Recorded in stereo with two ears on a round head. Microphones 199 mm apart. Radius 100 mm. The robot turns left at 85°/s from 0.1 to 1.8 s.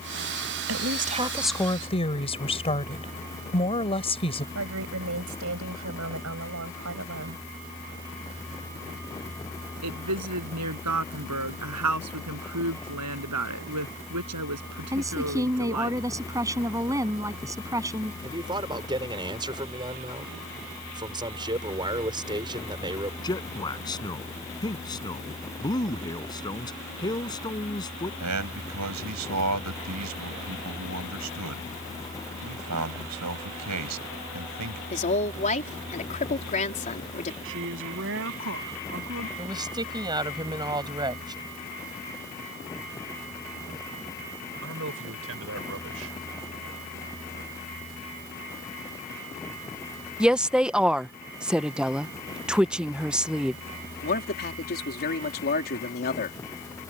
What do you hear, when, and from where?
0.7 s a woman speaking: 110° right; by 4.5 s 155° left
4.5 s a woman speaking: 70° right (ahead or behind)
9.8 s a woman speaking: 90° right
14.9 s a woman speaking: 15° right (ahead or behind)
18.2 s a man speaking: 20° right (ahead or behind)
23.2 s a man speaking: 20° left (ahead or behind)
28.2 s a man speaking: 85° right
34.9 s a woman speaking: 35° left (ahead or behind)
37.5 s a woman speaking: 60° right (ahead or behind)
39.4 s a woman speaking: 20° right (ahead or behind)
44.6 s a man speaking: 65° right (ahead or behind)
50.2 s a woman speaking: 5° right (ahead or behind)
54.0 s a man speaking: 45° left (ahead or behind)